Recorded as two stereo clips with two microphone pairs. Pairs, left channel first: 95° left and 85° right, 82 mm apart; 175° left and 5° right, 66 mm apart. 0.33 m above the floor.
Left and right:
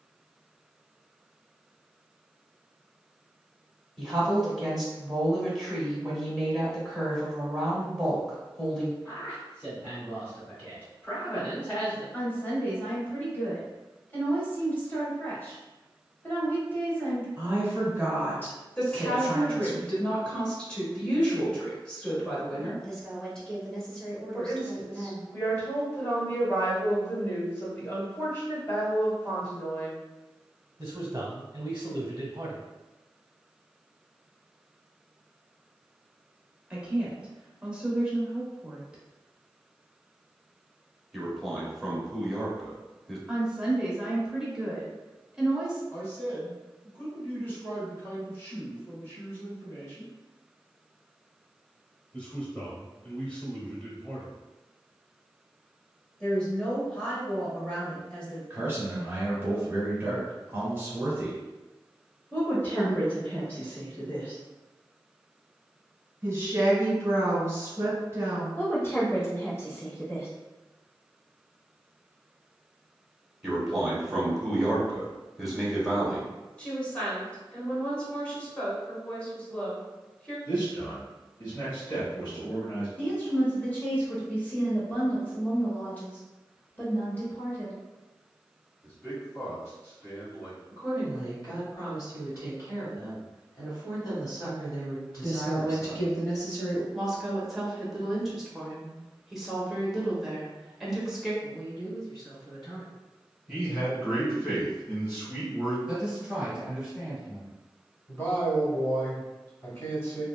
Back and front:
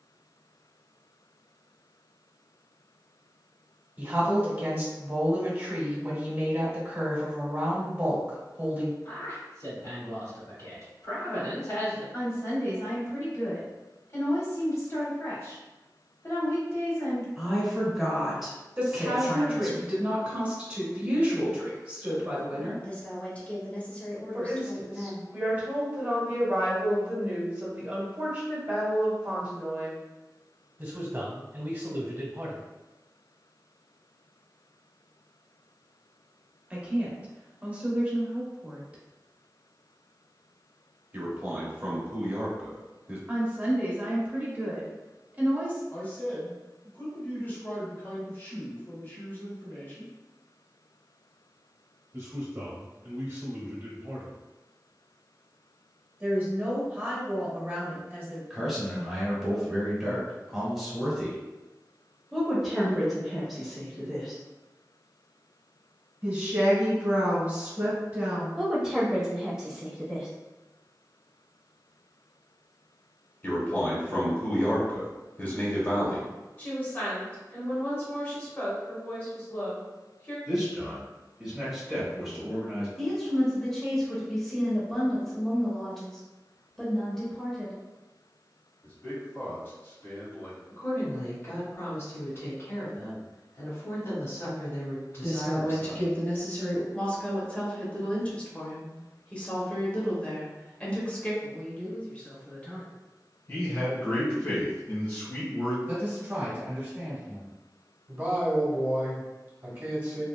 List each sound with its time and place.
4.0 s a woman speaking: 5° left, 1.3 m
9.1 s a man speaking: 160° left, 1.8 m
12.1 s a woman speaking: 155° left, 1.2 m
17.4 s a woman speaking: 90° right, 1.3 m
18.8 s a woman speaking: 30° left, 1.2 m
22.8 s a woman speaking: 160° left, 0.8 m
24.3 s a woman speaking: 50° left, 1.6 m
30.8 s a man speaking: 45° right, 1.2 m
36.7 s a woman speaking: 30° right, 0.8 m
41.1 s a man speaking: 5° left, 0.9 m
43.3 s a woman speaking: 15° right, 0.9 m
45.9 s a man speaking: 140° left, 1.3 m
52.1 s a man speaking: 25° left, 1.1 m
56.2 s a woman speaking: 25° left, 1.2 m
58.5 s a man speaking: 90° right, 1.2 m
62.3 s a woman speaking: 75° left, 0.9 m
66.2 s a woman speaking: 55° right, 1.6 m
68.6 s a woman speaking: 70° left, 1.0 m
73.4 s a man speaking: 170° right, 1.0 m
76.6 s a woman speaking: 150° left, 1.2 m
80.5 s a man speaking: 70° left, 1.1 m
83.0 s a woman speaking: 95° left, 0.9 m
88.8 s a man speaking: 140° left, 1.9 m
90.7 s a woman speaking: 130° left, 1.9 m
95.2 s a woman speaking: 125° left, 1.7 m
96.9 s a woman speaking: 170° right, 0.8 m
101.4 s a man speaking: 110° left, 1.8 m
103.5 s a man speaking: 160° right, 1.5 m
105.9 s a man speaking: 10° right, 1.3 m
108.1 s a man speaking: 45° left, 1.6 m